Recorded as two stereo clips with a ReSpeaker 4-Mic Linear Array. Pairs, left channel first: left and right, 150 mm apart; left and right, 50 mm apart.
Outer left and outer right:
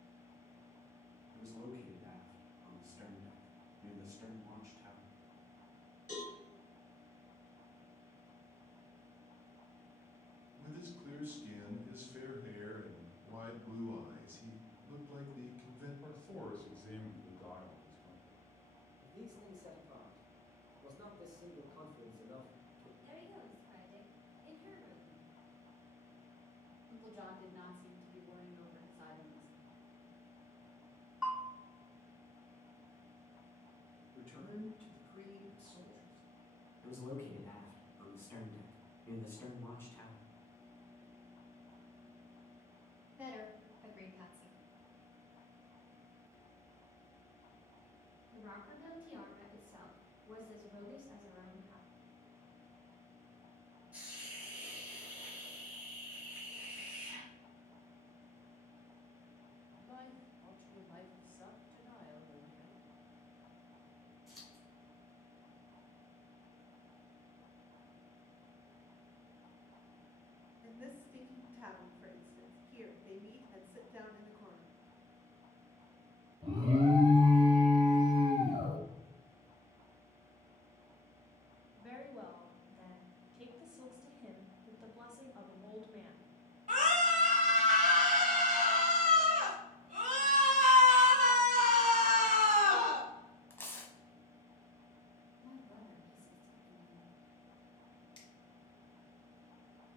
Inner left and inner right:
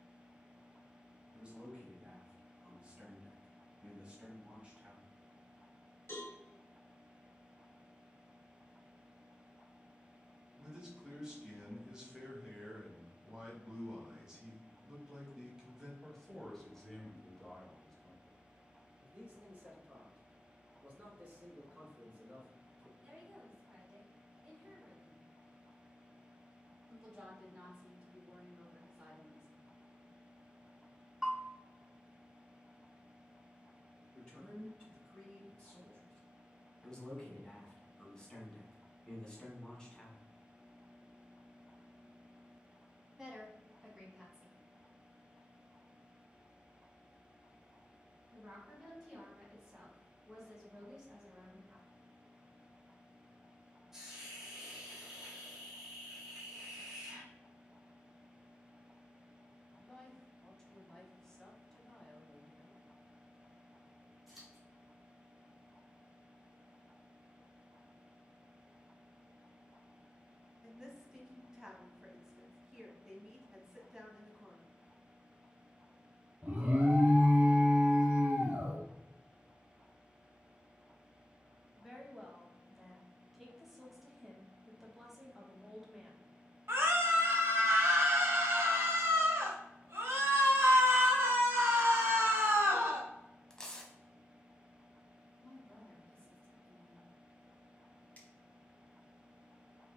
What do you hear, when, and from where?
1.3 s a man speaking: 25° right (ahead or behind), 1.8 m
6.1 s a cowbell: 60° left (ahead or behind), 2 m
10.6 s a man speaking: 15° right (ahead or behind), 1.3 m
16.0 s a man speaking: 10° left (ahead or behind), 1.1 m
19.0 s a man speaking: 25° right (ahead or behind), 2 m
23.0 s a woman speaking: 15° right (ahead or behind), 1.5 m
26.9 s a woman speaking: 15° right (ahead or behind), 1.2 m
31.2 s a bell: 5° right (ahead or behind), 1.7 m
34.1 s a man speaking: 15° left (ahead or behind), 2 m
36.8 s a man speaking: 15° left (ahead or behind), 1.7 m
43.2 s a woman speaking: 10° right (ahead or behind), 1.6 m
48.3 s a woman speaking: 10° right (ahead or behind), 2.5 m
53.9 s a hiss: 10° right (ahead or behind), 1.5 m
59.8 s a woman speaking: 10° left (ahead or behind), 1.2 m
64.3 s scissors: centre (ahead or behind), 2 m
70.6 s a woman speaking: 10° right (ahead or behind), 1.1 m
76.4 s an alarm: 30° right (ahead or behind), 1.0 m
81.8 s a woman speaking: 5° right (ahead or behind), 1.1 m
86.7 s a scream: 45° right (ahead or behind), 1.6 m
93.5 s tearing paper: 15° left (ahead or behind), 0.8 m
95.4 s a woman speaking: 25° left (ahead or behind), 1.9 m
98.2 s a finger snap: 30° left (ahead or behind), 1.3 m